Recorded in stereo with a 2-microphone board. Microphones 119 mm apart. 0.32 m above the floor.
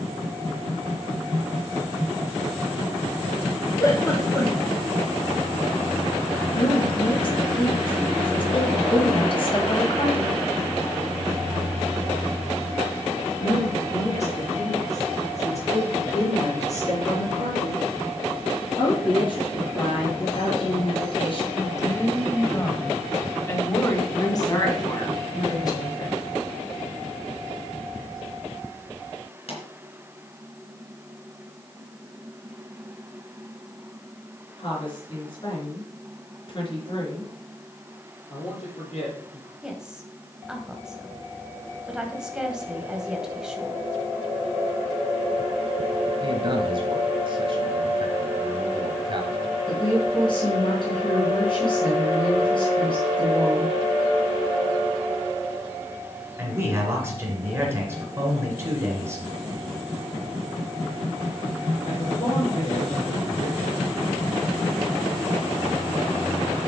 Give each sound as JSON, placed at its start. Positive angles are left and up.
{"t": 3.8, "sound": "a giggle", "side_deg": 30, "distance_m": 3.0}
{"t": 6.5, "sound": "a woman speaking", "side_deg": 45, "distance_m": 1.7}
{"t": 13.4, "sound": "a woman speaking", "side_deg": 70, "distance_m": 5.5}
{"t": 18.8, "sound": "a woman speaking", "side_deg": 45, "distance_m": 5.0}
{"t": 21.6, "sound": "a woman speaking", "side_deg": 25, "distance_m": 1.4}
{"t": 24.1, "sound": "a woman speaking", "side_deg": 35, "distance_m": 2.5}
{"t": 29.5, "sound": "a pop", "side_deg": 60, "distance_m": 3.0}
{"t": 34.6, "sound": "a woman speaking", "side_deg": 45, "distance_m": 4.5}
{"t": 38.3, "sound": "a man speaking", "side_deg": 70, "distance_m": 5.5}
{"t": 39.6, "sound": "a woman speaking", "side_deg": -5, "distance_m": 1.7}
{"t": 46.2, "sound": "a man speaking", "side_deg": -45, "distance_m": 1.9}
{"t": 49.7, "sound": "a woman speaking", "side_deg": 45, "distance_m": 3.5}
{"t": 56.4, "sound": "a man speaking", "side_deg": -20, "distance_m": 3.0}
{"t": 61.9, "sound": "a man speaking", "side_deg": 75, "distance_m": 4.5}